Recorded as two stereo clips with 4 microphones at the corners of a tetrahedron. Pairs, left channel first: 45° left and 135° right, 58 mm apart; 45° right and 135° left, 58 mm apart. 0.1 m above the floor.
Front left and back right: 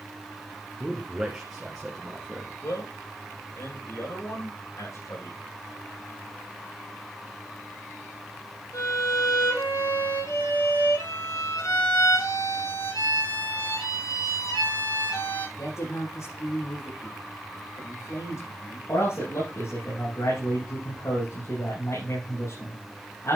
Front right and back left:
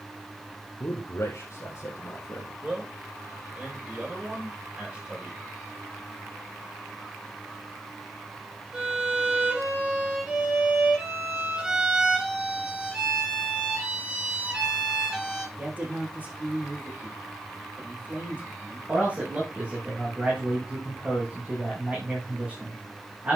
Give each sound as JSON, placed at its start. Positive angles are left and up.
{"t": 0.8, "sound": "a man speaking", "azimuth_deg": -55, "distance_m": 2.5}
{"t": 2.6, "sound": "a man speaking", "azimuth_deg": 70, "distance_m": 7.5}
{"t": 8.7, "sound": "a violin", "azimuth_deg": 60, "distance_m": 5.0}
{"t": 15.6, "sound": "a man speaking", "azimuth_deg": 75, "distance_m": 6.5}
{"t": 18.9, "sound": "a man speaking", "azimuth_deg": 75, "distance_m": 6.0}